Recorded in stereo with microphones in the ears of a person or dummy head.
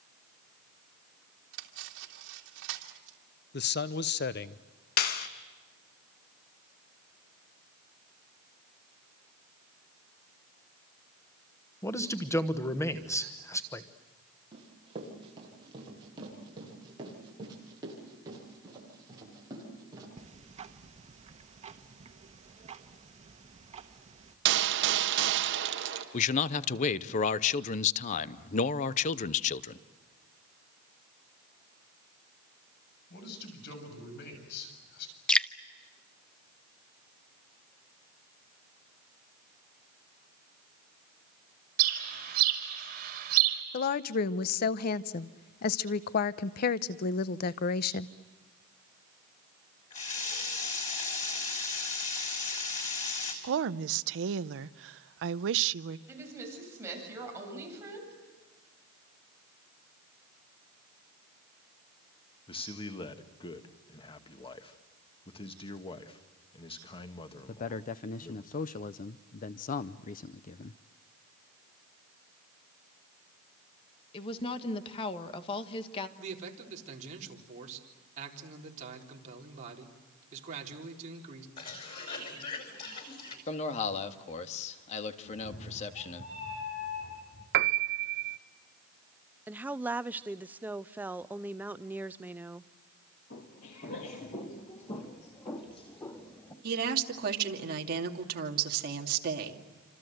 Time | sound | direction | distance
1.5 | cutlery clinking | 80° right | 2.5 m
3.5 | a man speaking | 50° left (ahead or behind) | 0.7 m
5.0 | a clap | 55° left (ahead or behind) | 1.1 m
11.8 | a man speaking | 15° left (ahead or behind) | 1.2 m
14.5 | running footsteps | 30° right (ahead or behind) | 9 m
20.2 | ticking | 35° right (ahead or behind) | 1.1 m
24.4 | a gunshot | 70° right (ahead or behind) | 1.6 m
26.1 | a man speaking | 45° left (ahead or behind) | 0.8 m
33.1 | a man speaking | 65° left (ahead or behind) | 7.5 m
35.3 | dripping | 5° left (ahead or behind) | 0.5 m
41.8 | a bird | 55° right (ahead or behind) | 5.5 m
43.7 | a woman speaking | 50° left (ahead or behind) | 0.7 m
49.9 | a running tap | 40° left (ahead or behind) | 4 m
53.4 | a woman speaking | 80° right | 0.7 m
56.1 | a woman speaking | 15° right (ahead or behind) | 8 m
62.5 | a man speaking | 30° left (ahead or behind) | 1.3 m
67.5 | a man speaking | 45° left (ahead or behind) | 0.5 m
74.1 | a woman speaking | 35° left (ahead or behind) | 1.6 m
76.2 | a man speaking | 45° right (ahead or behind) | 4 m
81.6 | a cough | 45° left (ahead or behind) | 6 m
83.5 | a man speaking | 40° left (ahead or behind) | 1.7 m
85.2 | a cat meowing | 75° left (ahead or behind) | 6.5 m
87.5 | a piano | 60° right (ahead or behind) | 0.6 m
89.5 | a woman speaking | 5° right (ahead or behind) | 0.6 m
93.3 | footsteps | 45° left (ahead or behind) | 2.0 m
96.6 | a woman speaking | 60° right (ahead or behind) | 2.5 m